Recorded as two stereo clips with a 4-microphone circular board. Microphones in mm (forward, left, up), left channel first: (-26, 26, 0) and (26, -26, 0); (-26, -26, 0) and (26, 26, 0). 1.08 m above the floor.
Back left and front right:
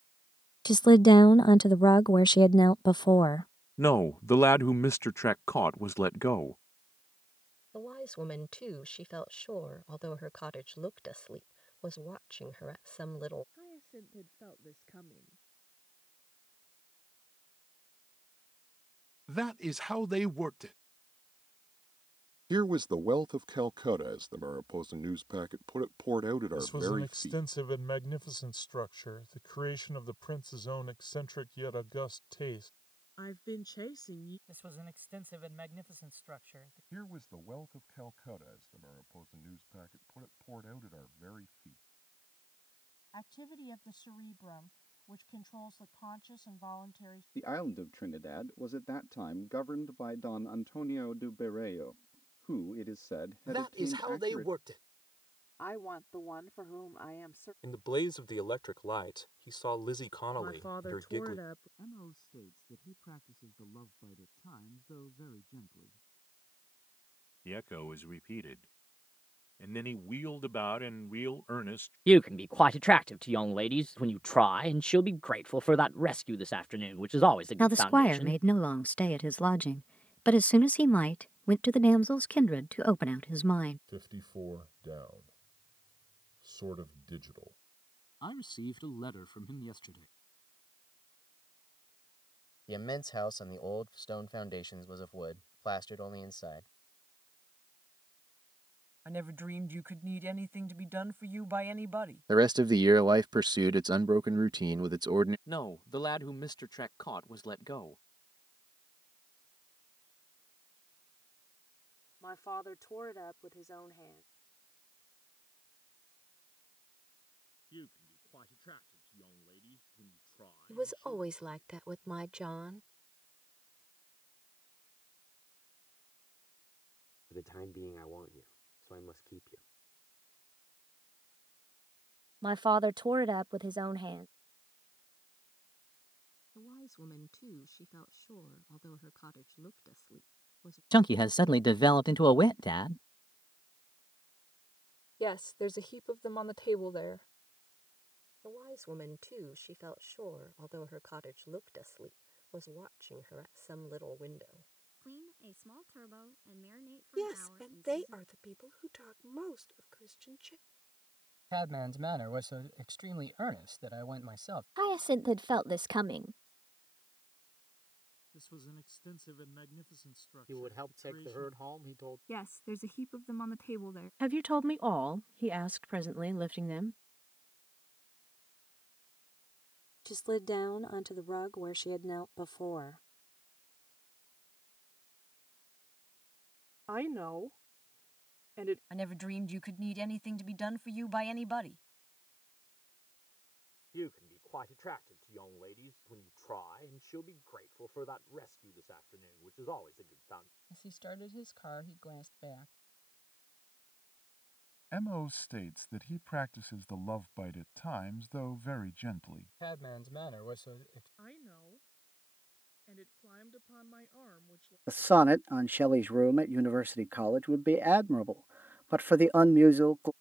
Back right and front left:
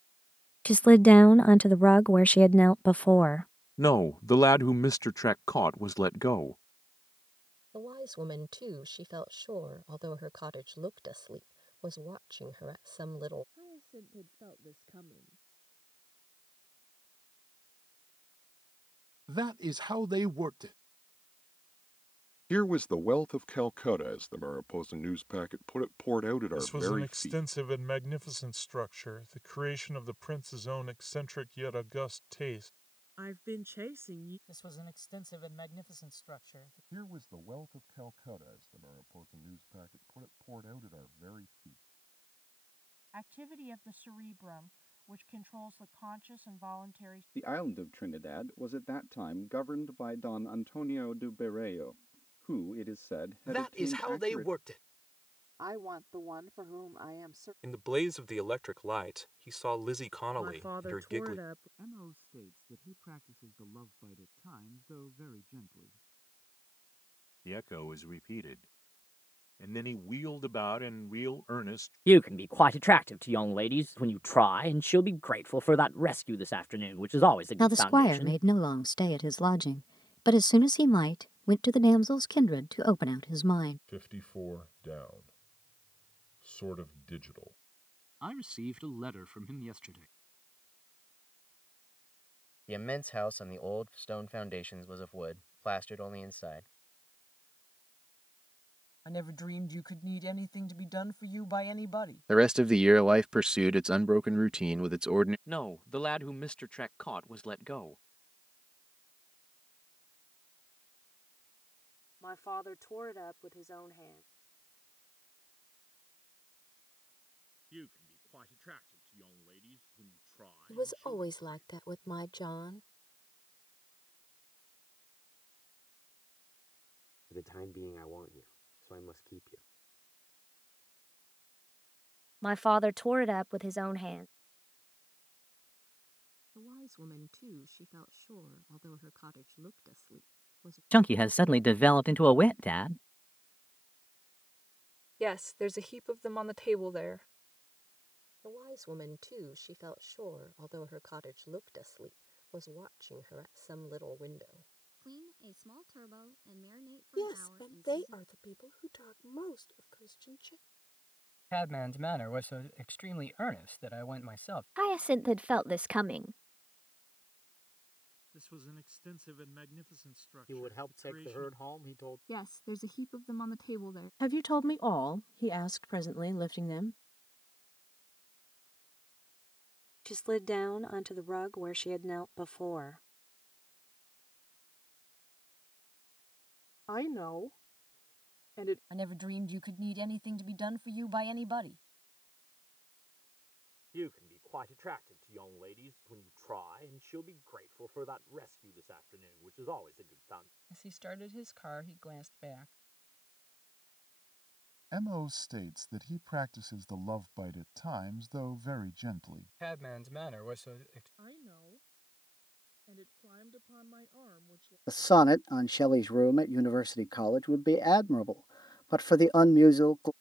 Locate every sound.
0.7 s a woman speaking: 155° left
3.8 s a man speaking: 175° right
7.7 s a woman speaking: 60° left
13.5 s a woman speaking: 50° left
19.3 s a man speaking: 40° left
22.5 s a man speaking: 60° right
26.5 s a man speaking: 140° left
33.2 s a woman speaking: 100° left
34.5 s a man speaking: 110° right
36.9 s a man speaking: 50° left
43.1 s a woman speaking: 115° left
47.4 s a man speaking: 170° left
53.5 s a man speaking: 55° right
55.6 s a woman speaking: 75° left
57.6 s a man speaking: 130° left
60.4 s a woman speaking: 95° left
61.8 s a man speaking: 110° left
67.5 s a man speaking: 170° right
72.1 s a man speaking: 160° right
77.6 s a woman speaking: 155° right
83.9 s a man speaking: 60° right
88.2 s a man speaking: 120° left
92.7 s a man speaking: 155° left
99.0 s a woman speaking: 105° right
102.3 s a man speaking: 35° right
105.5 s a man speaking: 150° left
112.2 s a woman speaking: straight behind
117.7 s a man speaking: 130° left
120.7 s a woman speaking: 125° right
127.3 s a man speaking: straight behind
132.4 s a woman speaking: 40° right
136.6 s a woman speaking: 90° left
140.9 s a man speaking: 155° left
145.2 s a woman speaking: 130° left
148.4 s a woman speaking: 5° left
155.0 s a woman speaking: 15° left
157.2 s a woman speaking: 130° right
161.5 s a man speaking: 65° right
164.8 s a woman speaking: 30° right
168.3 s a man speaking: 120° left
170.5 s a man speaking: 85° right
172.3 s a woman speaking: 165° right
174.2 s a woman speaking: 115° right
180.1 s a woman speaking: 150° left
186.9 s a woman speaking: 105° right
188.9 s a woman speaking: 50° left
193.9 s a man speaking: 95° left
200.7 s a woman speaking: 125° left
204.9 s a man speaking: 70° left
209.6 s a man speaking: 135° left
211.2 s a woman speaking: 55° left
214.9 s a man speaking: 110° right